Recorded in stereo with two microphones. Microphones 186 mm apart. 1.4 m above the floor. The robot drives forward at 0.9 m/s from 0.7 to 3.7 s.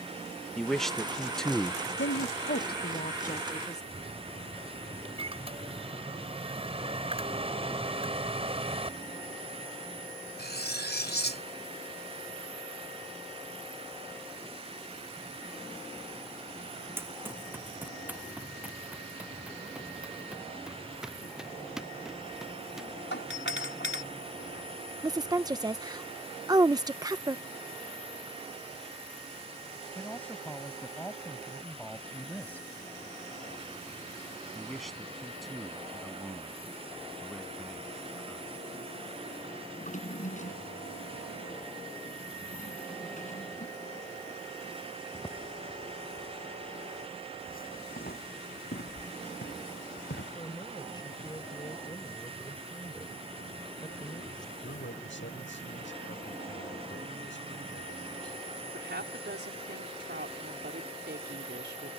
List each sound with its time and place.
0.6 s a man speaking: centre (ahead or behind); by 1.9 s 5° left (ahead or behind)
2.0 s a woman speaking: 75° left (ahead or behind); by 3.8 s 35° left (ahead or behind)
3.9 s a microwave: 30° right (ahead or behind)
10.4 s cutlery clinking: 60° left (ahead or behind)
17.0 s running footsteps: 10° right (ahead or behind); by 22.9 s centre (ahead or behind)
23.1 s a doorbell: 80° left
25.0 s a woman speaking: 20° right (ahead or behind)
29.9 s a man speaking: 10° left (ahead or behind)
34.5 s a man speaking: centre (ahead or behind)
39.7 s a drawer: 40° left (ahead or behind)
45.1 s footsteps: 20° left (ahead or behind); by 50.2 s 65° left (ahead or behind)
50.4 s a woman speaking: 25° left (ahead or behind)
54.6 s a man speaking: 85° left
58.7 s a woman speaking: 65° right (ahead or behind)